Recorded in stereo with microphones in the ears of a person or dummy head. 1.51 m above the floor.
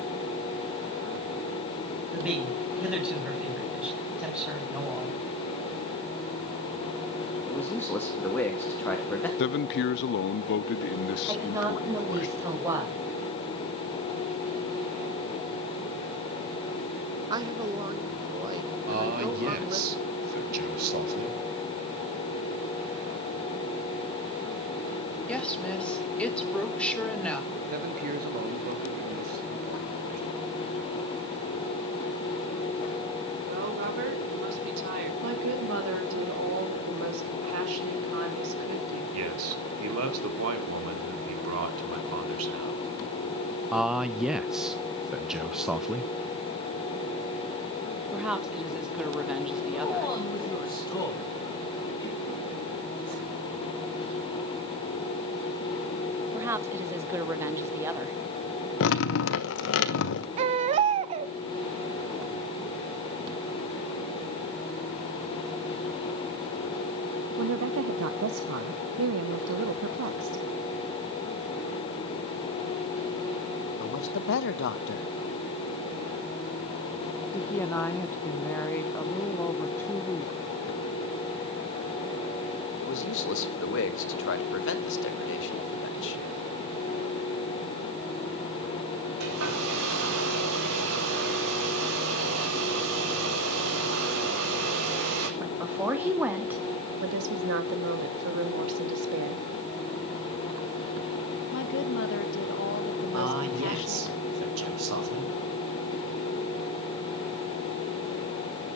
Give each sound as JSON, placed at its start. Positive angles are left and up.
{"t": 2.1, "sound": "a man speaking", "side_deg": -5, "distance_m": 9.0}
{"t": 7.5, "sound": "a man speaking", "side_deg": 10, "distance_m": 3.0}
{"t": 9.4, "sound": "a man speaking", "side_deg": 55, "distance_m": 0.6}
{"t": 11.3, "sound": "a woman speaking", "side_deg": -15, "distance_m": 7.0}
{"t": 17.3, "sound": "a woman speaking", "side_deg": -20, "distance_m": 0.8}
{"t": 18.9, "sound": "a man speaking", "side_deg": -50, "distance_m": 3.0}
{"t": 25.3, "sound": "a woman speaking", "side_deg": 10, "distance_m": 4.0}
{"t": 27.7, "sound": "a man speaking", "side_deg": -50, "distance_m": 1.4}
{"t": 33.5, "sound": "a woman speaking", "side_deg": -60, "distance_m": 4.5}
{"t": 35.2, "sound": "a woman speaking", "side_deg": -80, "distance_m": 5.5}
{"t": 39.1, "sound": "a man speaking", "side_deg": -80, "distance_m": 3.5}
{"t": 43.7, "sound": "a man speaking", "side_deg": -5, "distance_m": 0.6}
{"t": 48.1, "sound": "a woman speaking", "side_deg": -5, "distance_m": 1.6}
{"t": 49.7, "sound": "a man speaking", "side_deg": 25, "distance_m": 6.5}
{"t": 56.3, "sound": "a woman speaking", "side_deg": -10, "distance_m": 1.0}
{"t": 58.8, "sound": "dripping", "side_deg": 70, "distance_m": 1.2}
{"t": 60.4, "sound": "a baby crying", "side_deg": -30, "distance_m": 0.8}
{"t": 67.4, "sound": "a woman speaking", "side_deg": -80, "distance_m": 1.0}
{"t": 73.8, "sound": "a man speaking", "side_deg": 65, "distance_m": 1.4}
{"t": 77.3, "sound": "a woman speaking", "side_deg": 15, "distance_m": 1.2}
{"t": 82.8, "sound": "a man speaking", "side_deg": 70, "distance_m": 2.5}
{"t": 89.2, "sound": "a hair dryer", "side_deg": -85, "distance_m": 7.0}
{"t": 95.4, "sound": "a woman speaking", "side_deg": -10, "distance_m": 3.5}
{"t": 97.0, "sound": "a woman speaking", "side_deg": -70, "distance_m": 2.0}
{"t": 101.5, "sound": "a woman speaking", "side_deg": 70, "distance_m": 1.9}
{"t": 103.1, "sound": "a man speaking", "side_deg": -85, "distance_m": 5.0}